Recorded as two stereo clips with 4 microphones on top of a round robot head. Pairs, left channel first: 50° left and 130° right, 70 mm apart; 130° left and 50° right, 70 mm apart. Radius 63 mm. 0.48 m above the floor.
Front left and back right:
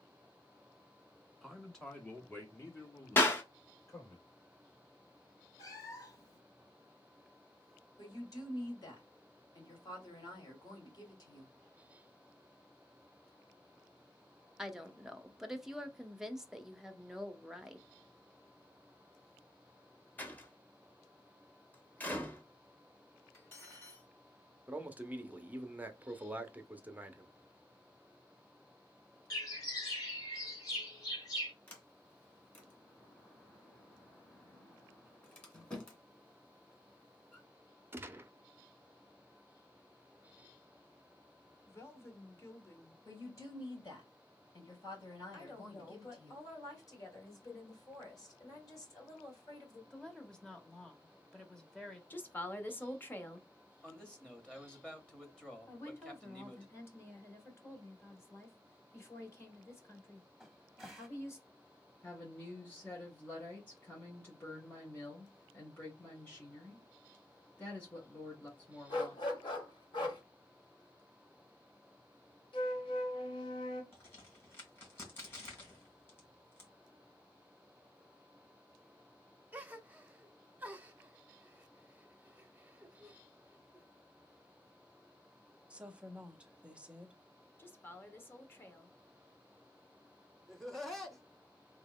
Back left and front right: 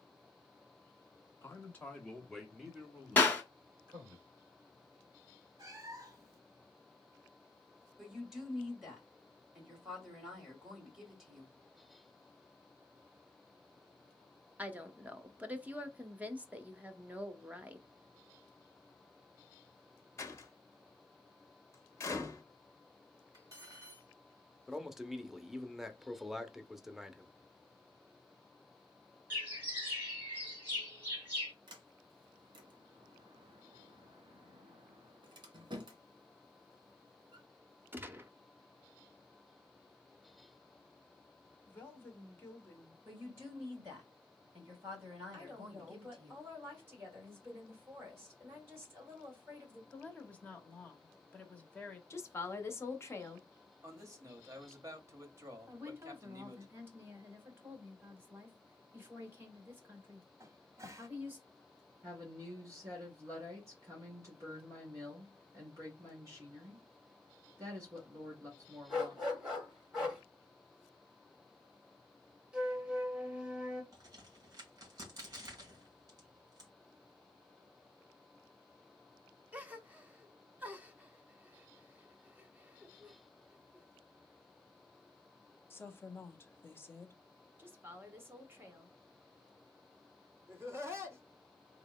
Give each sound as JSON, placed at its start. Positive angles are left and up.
{"t": 1.4, "sound": "a man speaking", "azimuth_deg": 140, "distance_m": 1.3}
{"t": 3.2, "sound": "a clap", "azimuth_deg": 80, "distance_m": 1.2}
{"t": 5.6, "sound": "a cat meowing", "azimuth_deg": 0, "distance_m": 0.6}
{"t": 8.0, "sound": "a woman speaking", "azimuth_deg": 30, "distance_m": 1.9}
{"t": 14.6, "sound": "a woman speaking", "azimuth_deg": -55, "distance_m": 0.7}
{"t": 20.2, "sound": "a door slam", "azimuth_deg": 105, "distance_m": 1.0}
{"t": 23.3, "sound": "cutlery clinking", "azimuth_deg": -5, "distance_m": 2.0}
{"t": 24.7, "sound": "a man speaking", "azimuth_deg": -130, "distance_m": 0.7}
{"t": 29.3, "sound": "a bird", "azimuth_deg": 15, "distance_m": 2.0}
{"t": 31.7, "sound": "a sliding door", "azimuth_deg": -25, "distance_m": 1.2}
{"t": 37.9, "sound": "a gunshot", "azimuth_deg": -90, "distance_m": 0.5}
{"t": 41.7, "sound": "a woman speaking", "azimuth_deg": 85, "distance_m": 1.2}
{"t": 43.0, "sound": "a woman speaking", "azimuth_deg": 10, "distance_m": 3.0}
{"t": 45.3, "sound": "a woman speaking", "azimuth_deg": 10, "distance_m": 2.5}
{"t": 49.9, "sound": "a woman speaking", "azimuth_deg": 110, "distance_m": 1.0}
{"t": 52.1, "sound": "a woman speaking", "azimuth_deg": 100, "distance_m": 0.9}
{"t": 53.8, "sound": "a man speaking", "azimuth_deg": -25, "distance_m": 1.0}
{"t": 55.7, "sound": "a woman speaking", "azimuth_deg": 5, "distance_m": 1.5}
{"t": 60.4, "sound": "a cupboard door", "azimuth_deg": -45, "distance_m": 0.9}
{"t": 62.0, "sound": "a woman speaking", "azimuth_deg": -10, "distance_m": 2.0}
{"t": 68.9, "sound": "a dog barking", "azimuth_deg": 30, "distance_m": 1.8}
{"t": 72.5, "sound": "a flute", "azimuth_deg": 30, "distance_m": 0.6}
{"t": 73.9, "sound": "a crack", "azimuth_deg": -5, "distance_m": 2.0}
{"t": 79.5, "sound": "a gasp", "azimuth_deg": -90, "distance_m": 0.7}
{"t": 85.7, "sound": "a woman speaking", "azimuth_deg": 165, "distance_m": 0.8}
{"t": 87.6, "sound": "a woman speaking", "azimuth_deg": 0, "distance_m": 1.0}
{"t": 90.5, "sound": "laughter", "azimuth_deg": -30, "distance_m": 1.5}